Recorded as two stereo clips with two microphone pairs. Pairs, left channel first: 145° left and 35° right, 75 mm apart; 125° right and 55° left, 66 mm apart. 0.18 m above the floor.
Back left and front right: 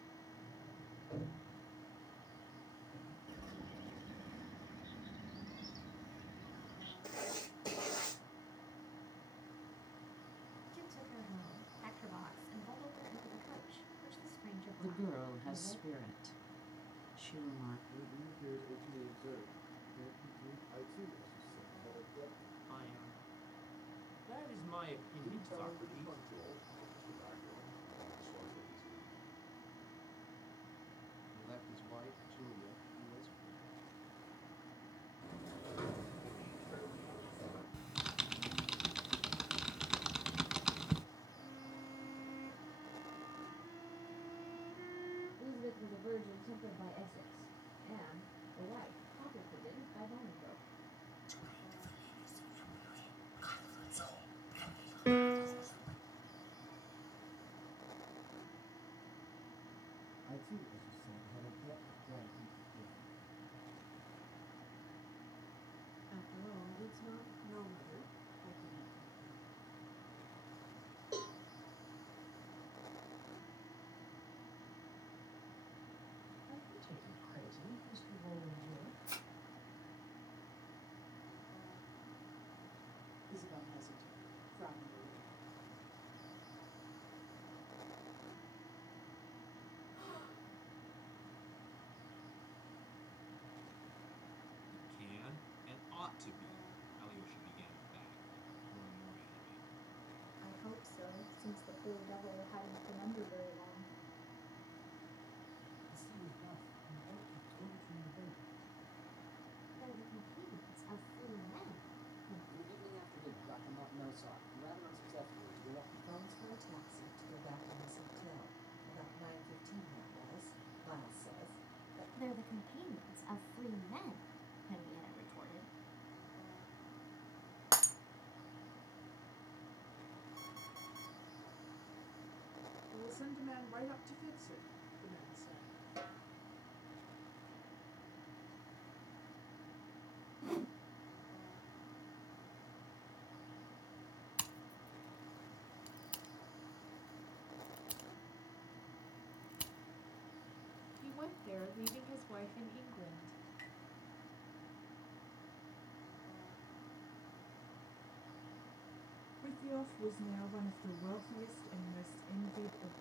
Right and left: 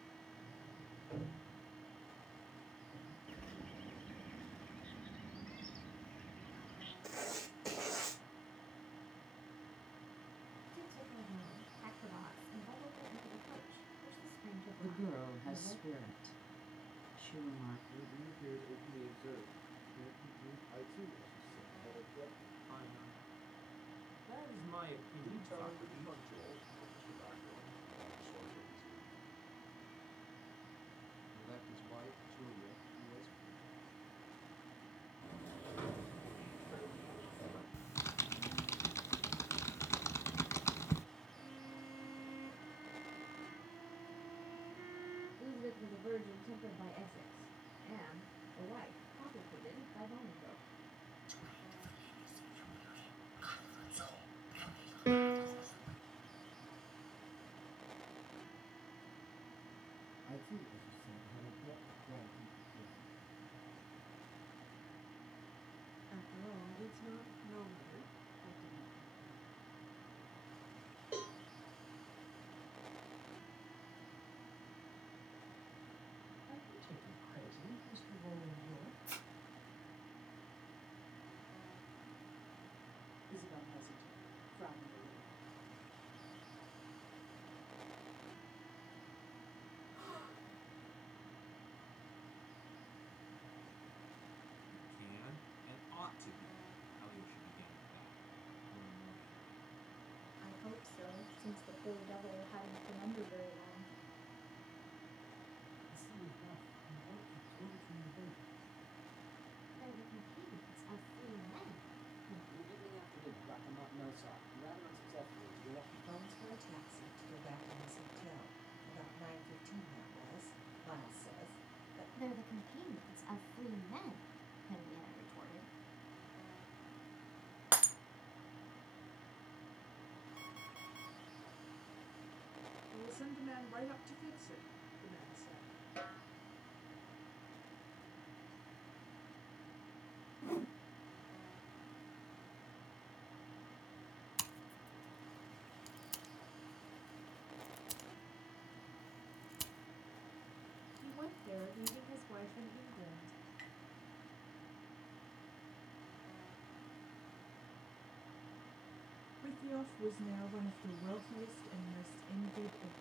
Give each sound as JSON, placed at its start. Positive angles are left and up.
{"t": 0.3, "sound": "a sliding door", "azimuth_deg": 155, "distance_m": 3.5}
{"t": 3.3, "sound": "a bird", "azimuth_deg": -50, "distance_m": 1.1}
{"t": 7.0, "sound": "writing", "azimuth_deg": 150, "distance_m": 1.9}
{"t": 10.7, "sound": "a woman speaking", "azimuth_deg": 45, "distance_m": 1.8}
{"t": 14.8, "sound": "a woman speaking", "azimuth_deg": -140, "distance_m": 1.1}
{"t": 17.9, "sound": "a man speaking", "azimuth_deg": -30, "distance_m": 2.5}
{"t": 20.7, "sound": "a man speaking", "azimuth_deg": -25, "distance_m": 5.5}
{"t": 22.7, "sound": "a man speaking", "azimuth_deg": 60, "distance_m": 1.7}
{"t": 25.2, "sound": "a man speaking", "azimuth_deg": -20, "distance_m": 6.0}
{"t": 31.3, "sound": "a man speaking", "azimuth_deg": -165, "distance_m": 1.1}
{"t": 35.2, "sound": "a sliding door", "azimuth_deg": 175, "distance_m": 2.5}
{"t": 37.7, "sound": "typing on a keyboard", "azimuth_deg": -115, "distance_m": 0.6}
{"t": 41.4, "sound": "a violin", "azimuth_deg": 0, "distance_m": 4.0}
{"t": 45.4, "sound": "a woman speaking", "azimuth_deg": -5, "distance_m": 3.0}
{"t": 51.3, "sound": "whispering", "azimuth_deg": 120, "distance_m": 2.0}
{"t": 55.1, "sound": "a piano", "azimuth_deg": 20, "distance_m": 0.5}
{"t": 60.2, "sound": "a man speaking", "azimuth_deg": -60, "distance_m": 2.0}
{"t": 66.1, "sound": "a woman speaking", "azimuth_deg": 135, "distance_m": 2.5}
{"t": 67.4, "sound": "a woman speaking", "azimuth_deg": -10, "distance_m": 1.6}
{"t": 71.1, "sound": "a cowbell", "azimuth_deg": -5, "distance_m": 5.0}
{"t": 76.5, "sound": "a woman speaking", "azimuth_deg": -15, "distance_m": 6.5}
{"t": 79.1, "sound": "a thud", "azimuth_deg": -10, "distance_m": 3.5}
{"t": 83.3, "sound": "a woman speaking", "azimuth_deg": -5, "distance_m": 3.5}
{"t": 89.9, "sound": "a gasp", "azimuth_deg": 140, "distance_m": 2.5}
{"t": 94.7, "sound": "a man speaking", "azimuth_deg": -120, "distance_m": 1.8}
{"t": 100.4, "sound": "a woman speaking", "azimuth_deg": 160, "distance_m": 2.0}
{"t": 105.9, "sound": "a man speaking", "azimuth_deg": -15, "distance_m": 6.5}
{"t": 109.8, "sound": "a woman speaking", "azimuth_deg": 130, "distance_m": 1.8}
{"t": 112.5, "sound": "a man speaking", "azimuth_deg": -15, "distance_m": 5.0}
{"t": 115.9, "sound": "a woman speaking", "azimuth_deg": -25, "distance_m": 4.5}
{"t": 122.2, "sound": "a woman speaking", "azimuth_deg": -175, "distance_m": 1.3}
{"t": 127.7, "sound": "breaking glass", "azimuth_deg": -5, "distance_m": 0.9}
{"t": 130.4, "sound": "an alarm clock", "azimuth_deg": -15, "distance_m": 1.4}
{"t": 132.9, "sound": "a woman speaking", "azimuth_deg": -20, "distance_m": 1.9}
{"t": 136.0, "sound": "a snare drum", "azimuth_deg": -55, "distance_m": 1.8}
{"t": 140.4, "sound": "a whoosh", "azimuth_deg": -120, "distance_m": 0.6}
{"t": 144.4, "sound": "scissors", "azimuth_deg": -30, "distance_m": 0.7}
{"t": 151.0, "sound": "a woman speaking", "azimuth_deg": 70, "distance_m": 1.4}
{"t": 153.6, "sound": "tapping", "azimuth_deg": 130, "distance_m": 1.5}
{"t": 159.4, "sound": "a woman speaking", "azimuth_deg": 130, "distance_m": 2.5}